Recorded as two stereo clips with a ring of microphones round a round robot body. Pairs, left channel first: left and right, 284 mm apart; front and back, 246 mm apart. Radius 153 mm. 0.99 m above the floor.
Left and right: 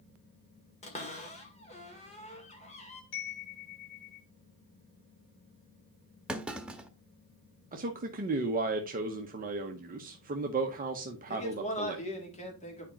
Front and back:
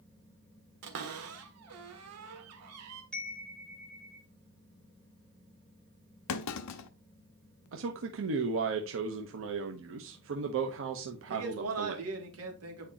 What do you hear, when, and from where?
0.8 s a cupboard door: 160° left, 1.5 m
3.1 s a chime: 85° left, 5 m
6.3 s a clunk: 5° right, 0.6 m
7.7 s a man speaking: 150° right, 0.9 m
11.3 s a man speaking: 155° left, 2.5 m